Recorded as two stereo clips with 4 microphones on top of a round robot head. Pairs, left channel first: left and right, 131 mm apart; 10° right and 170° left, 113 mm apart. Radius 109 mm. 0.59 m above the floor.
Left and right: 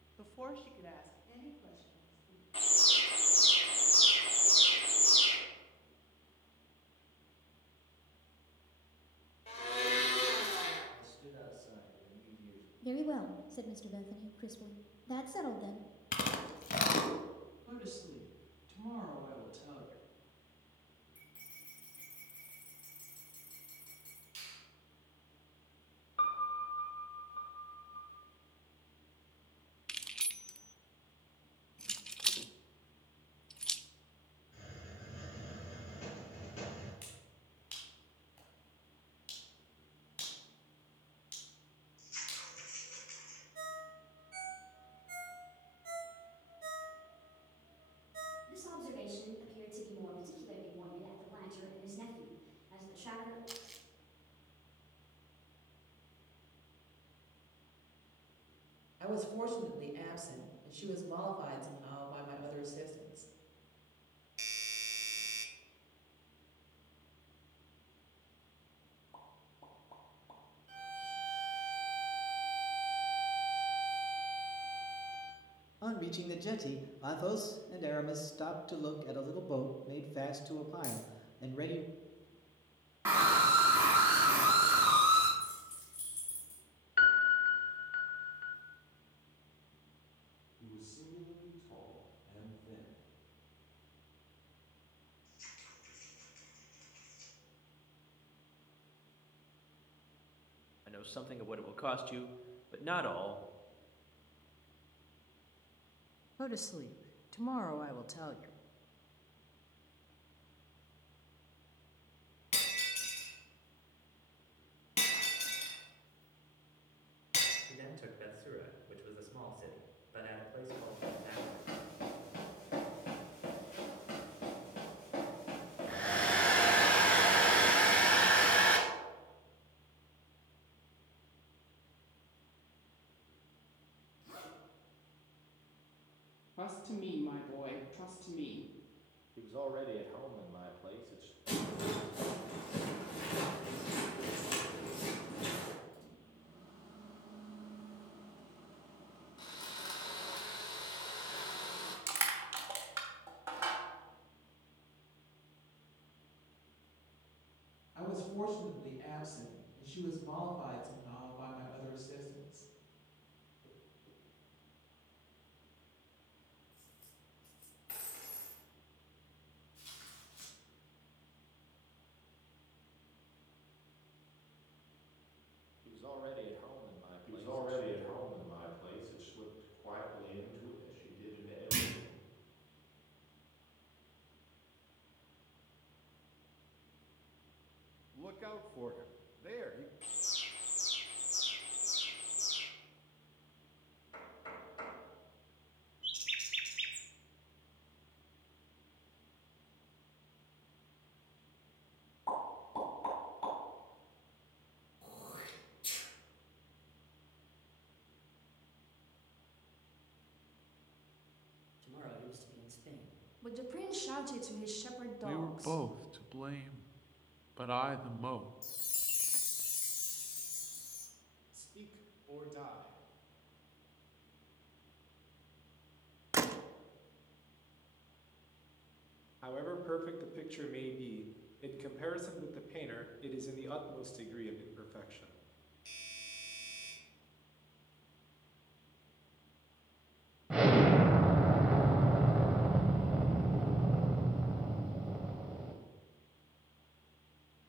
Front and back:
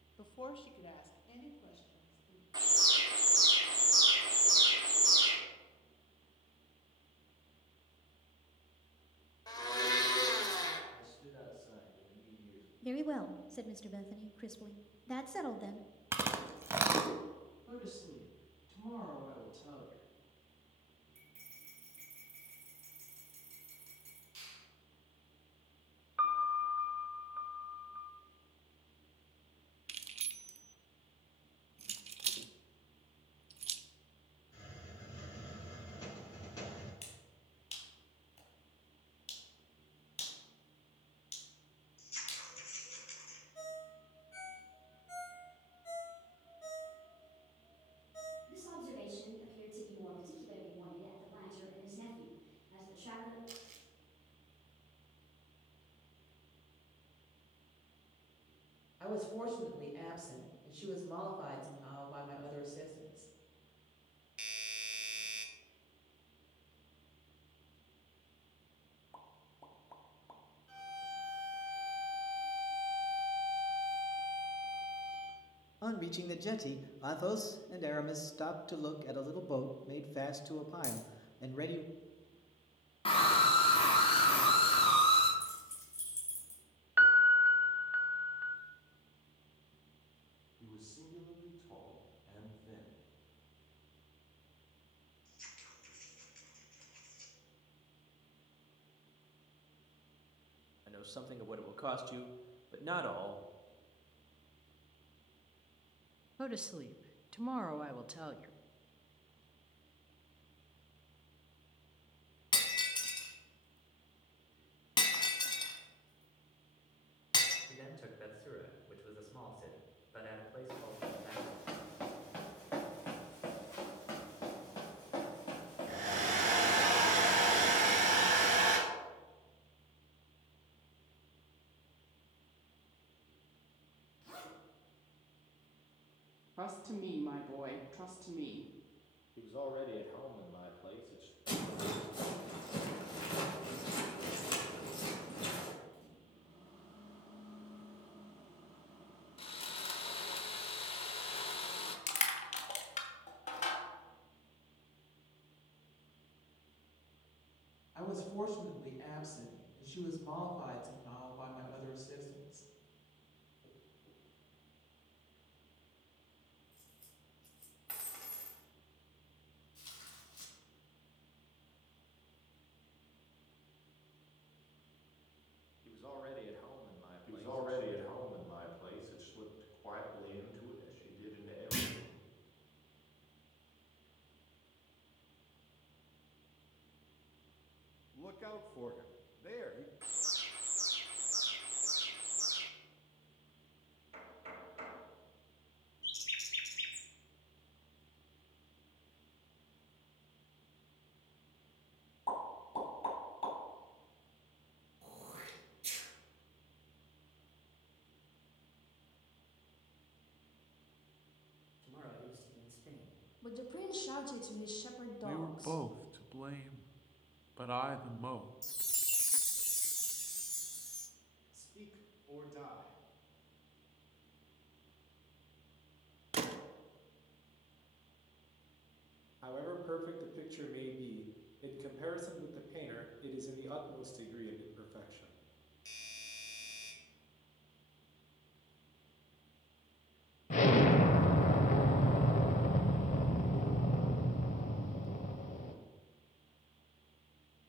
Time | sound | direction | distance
0.2 | a woman speaking | straight ahead | 0.6 m
2.5 | an alarm | 120° left | 2 m
9.5 | a blender | 45° left | 1.4 m
10.9 | a man speaking | 105° right | 3 m
12.8 | a woman speaking | 70° left | 0.9 m
16.1 | chewing | 100° left | 0.7 m
17.7 | a woman speaking | 125° right | 3.5 m
21.1 | cutlery clinking | 145° left | 2.5 m
24.4 | a finger snap | 130° right | 4.5 m
26.2 | a piano | 100° left | 1.4 m
29.9 | keys jangling | 175° left | 0.5 m
34.5 | a hiss | 45° left | 5 m
37.0 | a finger snap | 10° left | 2.5 m
42.0 | scissors | 20° left | 3.5 m
43.5 | a ringtone | 85° right | 1.3 m
48.5 | a woman speaking | 170° right | 5 m
53.5 | crumpling | straight behind | 1.0 m
59.0 | a woman speaking | 110° right | 2.5 m
64.4 | a doorbell | 125° right | 1.0 m
69.1 | a pop | 50° left | 1.5 m
70.7 | a violin | 100° right | 2.5 m
75.8 | a man speaking | 40° left | 1.0 m
80.8 | a dropped coin | 55° left | 1.4 m
83.0 | a scream | 20° right | 1.5 m
85.4 | keys jangling | 55° left | 3 m
87.0 | a piano | 95° left | 0.8 m
90.6 | a man speaking | 75° left | 2 m
95.2 | scissors | 75° left | 4 m
100.9 | a man speaking | 160° left | 0.9 m
106.4 | a woman speaking | 100° left | 0.6 m
112.5 | breaking glass | 40° left | 1.2 m
117.7 | a man speaking | 100° right | 2 m
120.7 | running footsteps | 80° left | 4.5 m
125.9 | a hair dryer | 170° left | 1.6 m
134.2 | a zipper | 70° left | 4 m
136.6 | a woman speaking | 110° left | 1.1 m
139.4 | a man speaking | 35° right | 0.9 m
141.5 | a rattle | 35° left | 3 m
145.9 | a microwave | 160° right | 5 m
149.4 | sawing | 25° left | 0.9 m
152.1 | crushing | 15° right | 1.2 m
157.9 | a woman speaking | 50° left | 4 m
163.6 | a dropped coin | 80° left | 4.5 m
169.8 | tearing paper | 35° left | 4 m
175.8 | a man speaking | 90° right | 1.5 m
177.3 | a man speaking | 50° left | 4 m
181.7 | a clunk | 100° right | 2.5 m
188.1 | a man speaking | 35° right | 0.8 m
190.0 | an alarm | 105° left | 1.1 m
194.1 | knocking | 145° left | 3 m
196.0 | a bird | 15° right | 1.3 m
202.3 | a pop | 30° left | 3.5 m
205.0 | throat clearing | 140° left | 2.5 m
211.8 | a man speaking | 120° right | 1.7 m
213.4 | a woman speaking | straight ahead | 1.5 m
215.2 | a woman speaking | 155° right | 0.6 m
218.6 | a chime | 75° left | 1.2 m
221.5 | a man speaking | 130° right | 1.9 m
226.3 | a gunshot | 160° right | 0.6 m
229.4 | a man speaking | 170° left | 1.3 m
235.8 | a doorbell | 40° left | 2.5 m
240.5 | an explosion | 5° right | 0.6 m